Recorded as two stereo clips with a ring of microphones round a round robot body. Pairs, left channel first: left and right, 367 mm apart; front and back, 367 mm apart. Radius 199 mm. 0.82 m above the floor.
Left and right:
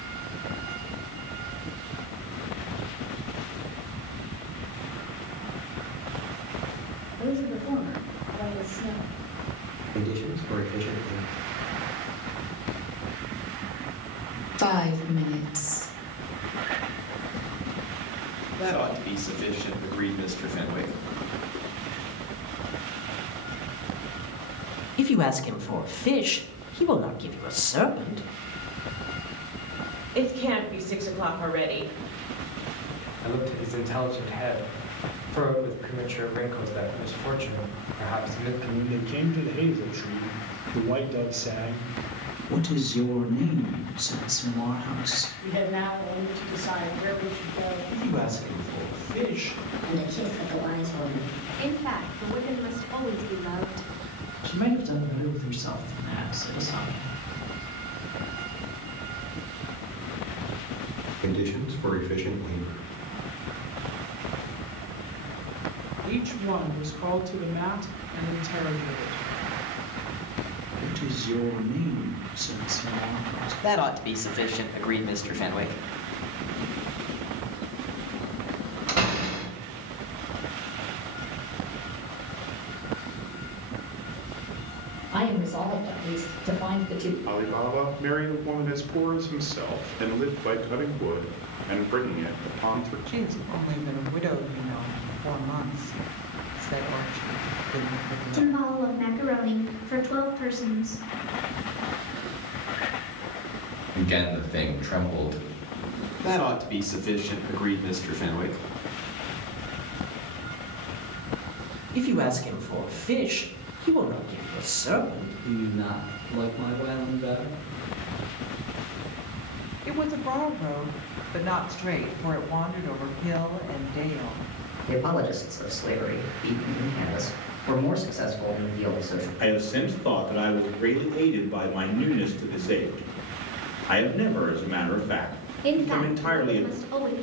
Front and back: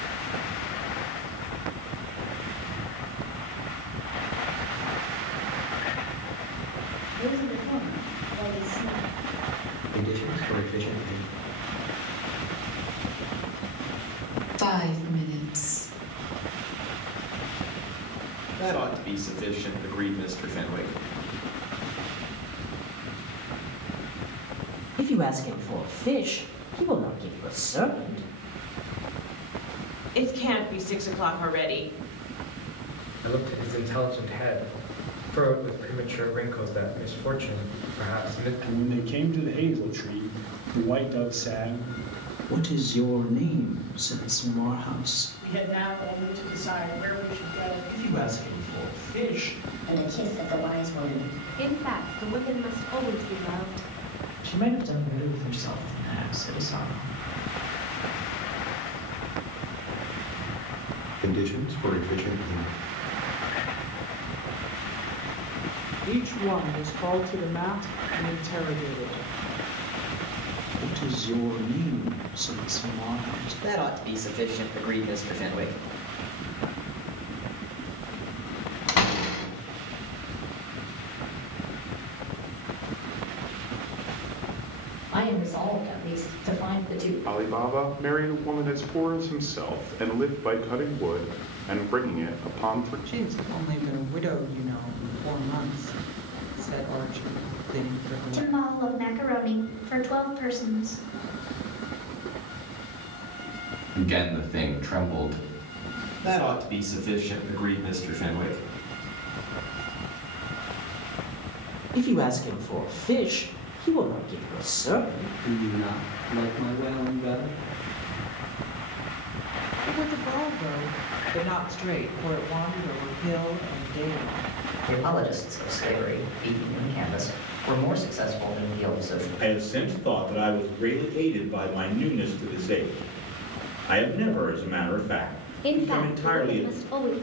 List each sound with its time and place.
7.2 s a woman speaking: 10° left, 0.9 m
9.9 s a man speaking: 15° right, 1.5 m
14.6 s a woman speaking: 30° left, 1.2 m
18.6 s a man speaking: 85° left, 0.8 m
25.0 s a man speaking: 95° left, 0.6 m
30.1 s a woman speaking: 5° right, 0.8 m
33.2 s a man speaking: 55° left, 1.6 m
38.6 s a man speaking: 160° right, 0.6 m
42.5 s a woman speaking: 45° left, 1.1 m
45.4 s a man speaking: 20° left, 1.9 m
47.9 s a man speaking: 20° left, 1.9 m
49.9 s a woman speaking: 10° left, 2.0 m
51.6 s a woman speaking: 95° right, 0.9 m
54.4 s a man speaking: 50° left, 1.8 m
61.2 s a man speaking: 45° left, 1.5 m
66.1 s a woman speaking: 75° right, 0.6 m
70.8 s a woman speaking: 100° right, 0.5 m
73.6 s a man speaking: 115° left, 0.6 m
78.9 s a door slam: 15° right, 1.2 m
85.1 s a woman speaking: straight ahead, 2.5 m
87.3 s a man speaking: 105° right, 0.6 m
93.1 s a woman speaking: 125° right, 0.7 m
98.3 s a woman speaking: 20° left, 1.4 m
104.0 s a man speaking: 130° left, 1.2 m
106.2 s a man speaking: 110° left, 1.4 m
112.0 s a man speaking: 65° right, 0.7 m
115.4 s a man speaking: 35° left, 1.9 m
119.9 s a woman speaking: 60° left, 0.5 m
124.9 s a man speaking: 20° left, 1.6 m
129.4 s a man speaking: 70° left, 1.3 m
135.6 s a woman speaking: 70° right, 0.7 m